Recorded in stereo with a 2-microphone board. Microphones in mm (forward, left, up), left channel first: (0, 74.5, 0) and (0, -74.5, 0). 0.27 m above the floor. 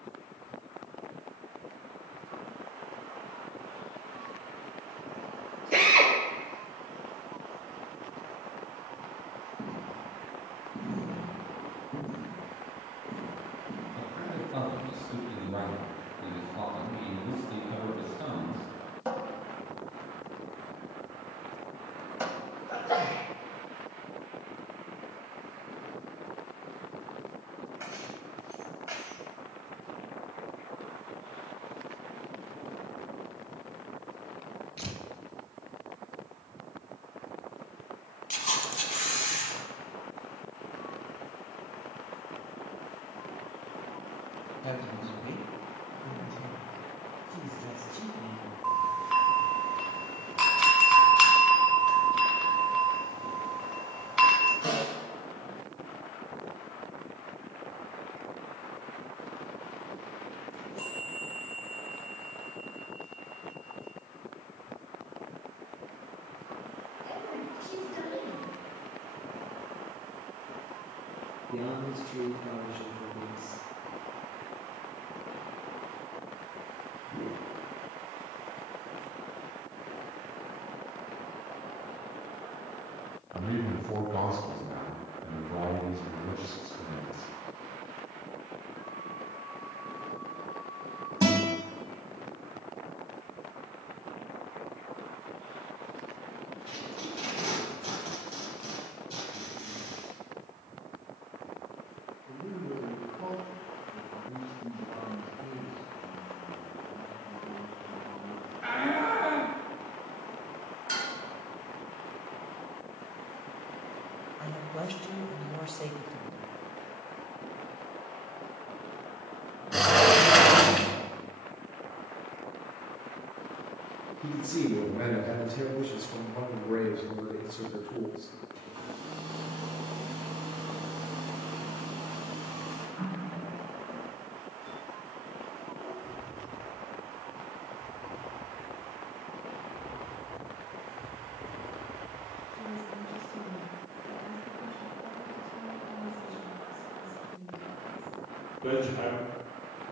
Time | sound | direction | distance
5.7 | a drill | 70° right (ahead or behind) | 3.5 m
9.6 | a dropped coin | 30° left (ahead or behind) | 3 m
14.0 | a man speaking | 35° right (ahead or behind) | 1.8 m
19.1 | a cupboard door | 15° right (ahead or behind) | 0.9 m
22.7 | a sneeze | 25° left (ahead or behind) | 1.2 m
27.8 | keys jangling | 20° right (ahead or behind) | 1.1 m
34.8 | tearing paper | 40° right (ahead or behind) | 0.7 m
38.3 | a camera shutter | 60° left (ahead or behind) | 0.9 m
44.6 | a woman speaking | 35° left (ahead or behind) | 1.2 m
47.3 | a man speaking | 15° right (ahead or behind) | 1.9 m
48.6 | a doorbell | 5° right (ahead or behind) | 2.5 m
54.6 | a snare drum | 30° left (ahead or behind) | 2.5 m
60.5 | a chime | 55° left (ahead or behind) | 4 m
67.0 | a woman speaking | 20° left (ahead or behind) | 4 m
71.5 | a man speaking | 65° right (ahead or behind) | 3 m
77.1 | a whoosh | 25° left (ahead or behind) | 2 m
83.3 | a man speaking | 35° right (ahead or behind) | 1.1 m
88.8 | a flute | 15° left (ahead or behind) | 3.5 m
91.2 | a guitar | 30° right (ahead or behind) | 1.6 m
96.7 | tape being pulled | 45° right (ahead or behind) | 1.7 m
102.3 | a man speaking | 45° right (ahead or behind) | 2 m
108.6 | a shout | 5° right (ahead or behind) | 1.1 m
110.9 | dishes clattering | 70° right (ahead or behind) | 2 m
114.4 | a woman speaking | 5° left (ahead or behind) | 0.9 m
119.7 | a sliding door | centre (ahead or behind) | 0.9 m
124.2 | a man speaking | 35° left (ahead or behind) | 3 m
128.6 | a hair dryer | 35° right (ahead or behind) | 1.4 m
133.0 | a running tap | 5° left (ahead or behind) | 2.5 m
136.0 | an explosion | 70° left (ahead or behind) | 4 m
142.5 | a woman speaking | 50° right (ahead or behind) | 3.5 m
148.6 | hammering | 60° right (ahead or behind) | 2.5 m